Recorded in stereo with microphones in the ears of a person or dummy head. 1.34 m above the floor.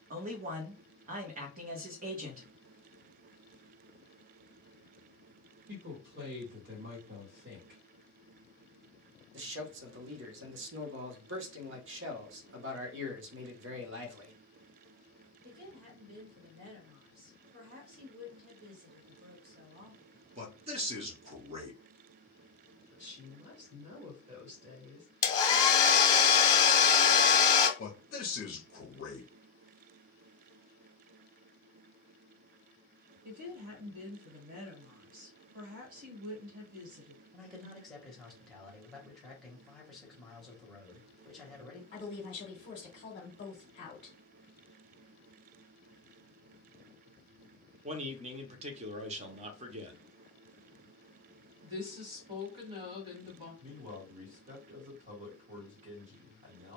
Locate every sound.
0.1 s a man speaking: 50° right (ahead or behind), 0.7 m
5.7 s a man speaking: 60° right (ahead or behind), 1.1 m
9.3 s a man speaking: 75° right (ahead or behind), 0.8 m
15.4 s a woman speaking: 55° right (ahead or behind), 1.1 m
20.4 s a man speaking: 35° right (ahead or behind), 0.6 m
22.9 s a woman speaking: 40° right (ahead or behind), 1.4 m
25.2 s a hair dryer: 25° left (ahead or behind), 0.7 m
27.8 s a man speaking: 45° left (ahead or behind), 0.6 m
33.2 s a woman speaking: 70° right (ahead or behind), 1.2 m
37.3 s a man speaking: centre (ahead or behind), 0.9 m
41.9 s a woman speaking: 40° left (ahead or behind), 0.9 m
47.8 s a man speaking: 40° right (ahead or behind), 0.6 m
51.6 s a woman speaking: 25° right (ahead or behind), 1.3 m
53.6 s a man speaking: 45° right (ahead or behind), 1.2 m